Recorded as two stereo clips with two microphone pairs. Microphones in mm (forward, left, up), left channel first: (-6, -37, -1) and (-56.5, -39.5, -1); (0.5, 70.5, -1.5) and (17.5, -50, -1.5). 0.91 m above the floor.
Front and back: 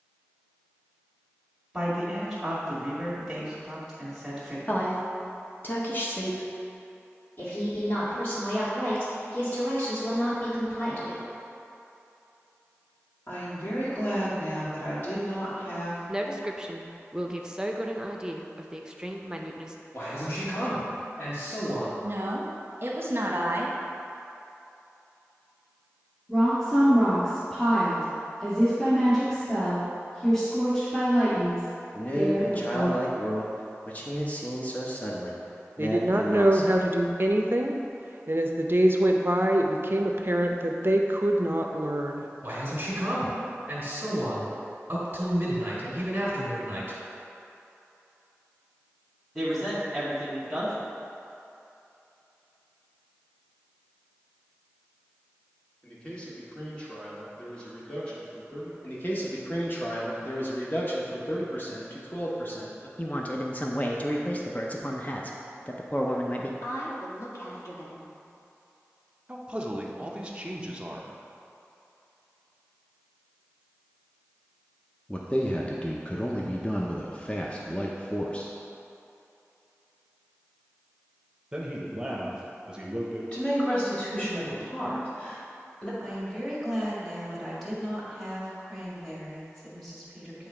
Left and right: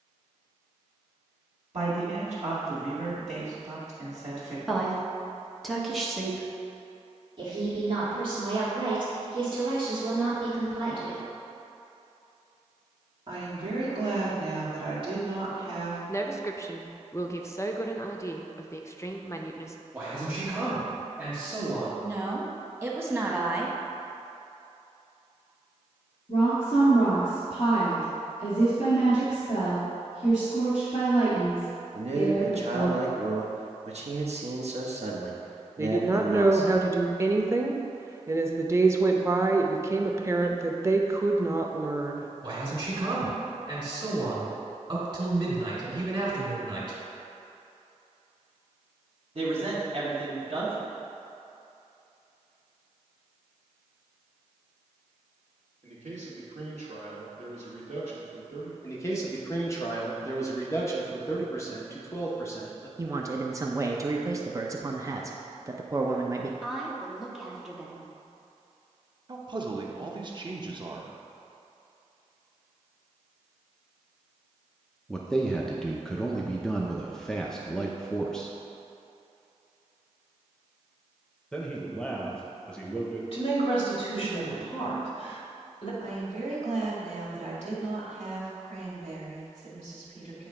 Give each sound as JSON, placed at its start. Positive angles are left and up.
{"t": 1.7, "sound": "a man speaking", "azimuth_deg": -85, "distance_m": 2.0}
{"t": 4.7, "sound": "a woman speaking", "azimuth_deg": 10, "distance_m": 1.1}
{"t": 7.4, "sound": "a woman speaking", "azimuth_deg": -40, "distance_m": 2.0}
{"t": 13.3, "sound": "a woman speaking", "azimuth_deg": -40, "distance_m": 2.0}
{"t": 16.1, "sound": "a woman speaking", "azimuth_deg": 130, "distance_m": 0.5}
{"t": 19.9, "sound": "a man speaking", "azimuth_deg": -5, "distance_m": 1.5}
{"t": 22.0, "sound": "a woman speaking", "azimuth_deg": -150, "distance_m": 1.1}
{"t": 26.3, "sound": "a woman speaking", "azimuth_deg": 75, "distance_m": 2.0}
{"t": 31.9, "sound": "a man speaking", "azimuth_deg": -60, "distance_m": 1.1}
{"t": 35.8, "sound": "a woman speaking", "azimuth_deg": -145, "distance_m": 0.6}
{"t": 42.4, "sound": "a man speaking", "azimuth_deg": -135, "distance_m": 1.7}
{"t": 49.4, "sound": "a man speaking", "azimuth_deg": -90, "distance_m": 1.3}
{"t": 55.8, "sound": "a man speaking", "azimuth_deg": -65, "distance_m": 1.9}
{"t": 58.8, "sound": "a man speaking", "azimuth_deg": 35, "distance_m": 1.0}
{"t": 63.0, "sound": "a man speaking", "azimuth_deg": -35, "distance_m": 0.6}
{"t": 66.6, "sound": "a woman speaking", "azimuth_deg": 5, "distance_m": 1.3}
{"t": 69.3, "sound": "a man speaking", "azimuth_deg": -120, "distance_m": 0.7}
{"t": 75.1, "sound": "a man speaking", "azimuth_deg": 20, "distance_m": 0.5}
{"t": 81.5, "sound": "a man speaking", "azimuth_deg": 165, "distance_m": 0.9}
{"t": 83.3, "sound": "a woman speaking", "azimuth_deg": 60, "distance_m": 1.9}
{"t": 86.0, "sound": "a woman speaking", "azimuth_deg": -90, "distance_m": 2.0}